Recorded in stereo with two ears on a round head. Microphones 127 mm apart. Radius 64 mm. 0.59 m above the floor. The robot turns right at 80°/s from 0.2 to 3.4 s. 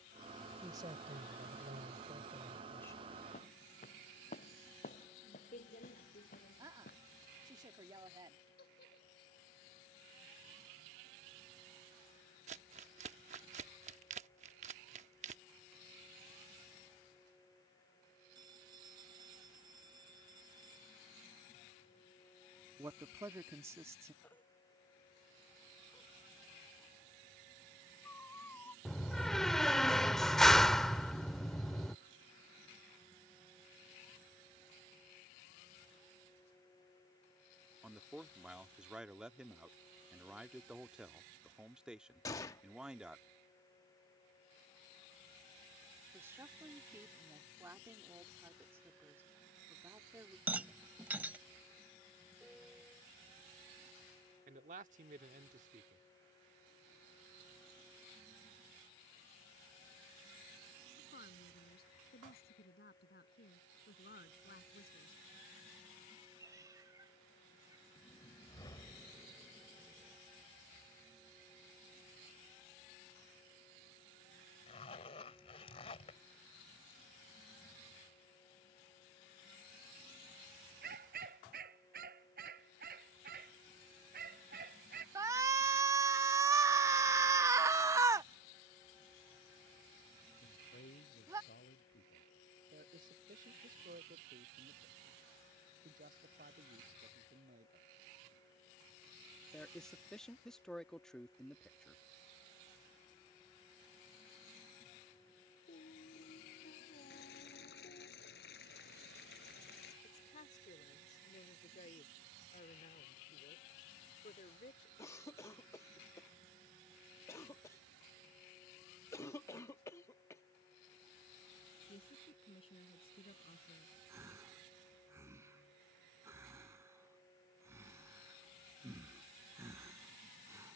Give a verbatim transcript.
Esattamente, praticamente, esattamente sì. Uh-uh. She shook her yellow head. What the pleasure consists of. On the fourth mile, his rider let him out and arrived at the hotel, the home station, in Wyandotte. His shuffling feet in their flapping old carpet slippers forgot their routine. And at last he made an end to speaking. Farm laborers, the best you could adopt about here, with large black whiskers. There is sufficient historical proof in the picture to justify the use that has been made of it. There is sufficient historical truth in the picture. Its pasture-lands, known as the Gaid, are renowned, he wrote, for their rich... The assistant commissioner had stood up also.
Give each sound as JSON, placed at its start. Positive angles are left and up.
{"t": 0.6, "sound": "a man speaking", "azimuth_deg": -160}
{"t": 3.3, "sound": "footsteps", "side_deg": 50}
{"t": 6.6, "sound": "a woman speaking", "side_deg": -25}
{"t": 8.6, "sound": "a giggle", "side_deg": 80}
{"t": 12.5, "sound": "crumpling", "side_deg": -50}
{"t": 18.4, "sound": "a phone ringing", "side_deg": -30}
{"t": 22.8, "sound": "a man speaking", "side_deg": -20}
{"t": 24.2, "sound": "a baby crying", "side_deg": 15}
{"t": 28.9, "sound": "a door slam", "side_deg": 5}
{"t": 37.8, "sound": "a man speaking", "side_deg": -5}
{"t": 42.2, "sound": "a gunshot", "side_deg": 25}
{"t": 46.1, "sound": "a woman speaking", "side_deg": -15}
{"t": 50.5, "sound": "a rattle", "side_deg": -10}
{"t": 52.4, "sound": "a piano", "side_deg": 0}
{"t": 54.5, "sound": "a man speaking", "side_deg": -55}
{"t": 61.0, "sound": "a woman speaking", "side_deg": 80}
{"t": 66.1, "sound": "a cat meowing", "side_deg": -25}
{"t": 68.0, "sound": "a whoosh", "side_deg": 25}
{"t": 74.7, "sound": "a zipper", "side_deg": 45}
{"t": 80.8, "sound": "a dog barking", "side_deg": -70}
{"t": 85.2, "sound": "a shout", "side_deg": -20}
{"t": 90.4, "sound": "a man speaking", "side_deg": 75}
{"t": 92.7, "sound": "a man speaking", "side_deg": -65}
{"t": 99.5, "sound": "a man speaking", "side_deg": 5}
{"t": 105.7, "sound": "singing", "side_deg": 60}
{"t": 107.1, "sound": "boiling", "side_deg": 85}
{"t": 110.0, "sound": "a woman speaking", "side_deg": 50}
{"t": 115.0, "sound": "a cough", "side_deg": 20}
{"t": 121.9, "sound": "a woman speaking", "side_deg": 40}
{"t": 124.1, "sound": "a gasp", "side_deg": -20}